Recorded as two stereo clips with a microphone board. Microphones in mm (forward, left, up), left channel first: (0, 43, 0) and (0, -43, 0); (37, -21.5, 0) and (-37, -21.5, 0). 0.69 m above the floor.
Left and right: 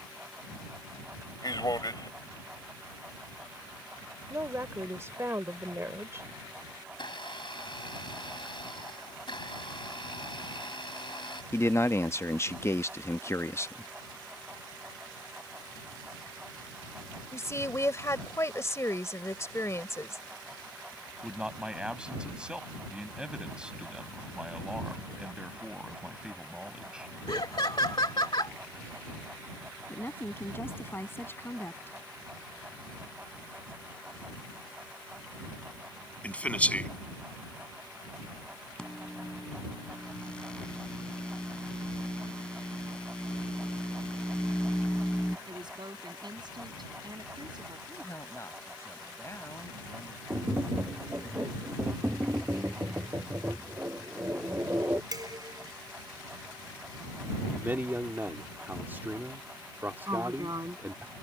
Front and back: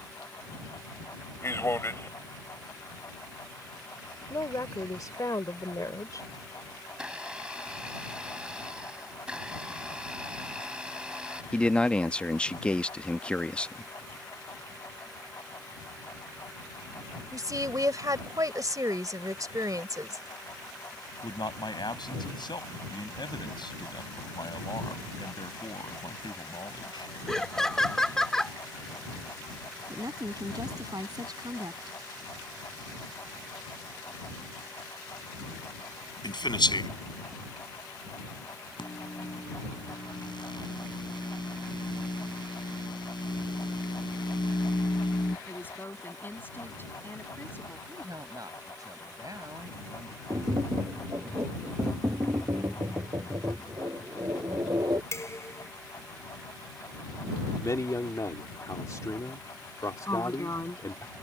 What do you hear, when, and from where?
1.4 s a man speaking: 55° left
4.3 s a woman speaking: 35° right
6.9 s a blender: 105° left
11.5 s a man speaking: 65° left
17.3 s a woman speaking: 145° left
21.2 s a man speaking: 15° right
27.3 s laughter: 80° left
29.9 s a woman speaking: 150° left
36.2 s a man speaking: 15° left
38.8 s a microwave: 10° left
45.5 s a woman speaking: 60° right
47.9 s a woman speaking: 145° left
50.3 s tapping: 150° right
55.1 s dishes clattering: 50° right
57.6 s a man speaking: 30° right
60.1 s a woman speaking: 50° right